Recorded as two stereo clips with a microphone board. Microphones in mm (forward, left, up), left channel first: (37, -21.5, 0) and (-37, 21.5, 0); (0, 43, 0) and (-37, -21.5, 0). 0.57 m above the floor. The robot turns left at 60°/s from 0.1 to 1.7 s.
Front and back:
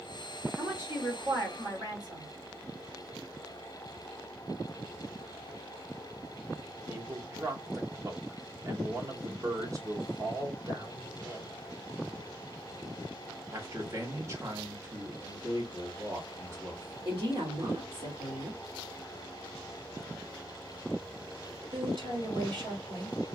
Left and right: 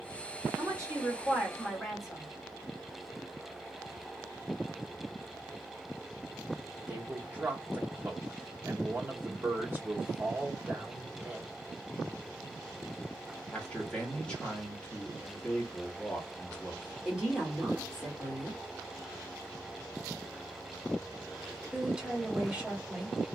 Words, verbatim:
How much do you require for my ransom? He will drop the cloak, and one of the birds will fall down dead. After vainly trying to inveigle walk into a... Indeed I'll not, said William. Who turned away sharply.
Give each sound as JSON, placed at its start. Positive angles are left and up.
{"t": 0.6, "sound": "a woman speaking", "azimuth_deg": -140, "distance_m": 1.8}
{"t": 6.9, "sound": "a man speaking", "azimuth_deg": -175, "distance_m": 0.9}
{"t": 13.5, "sound": "a man speaking", "azimuth_deg": 130, "distance_m": 1.1}
{"t": 17.1, "sound": "a woman speaking", "azimuth_deg": 145, "distance_m": 1.6}
{"t": 21.7, "sound": "a woman speaking", "azimuth_deg": 165, "distance_m": 1.5}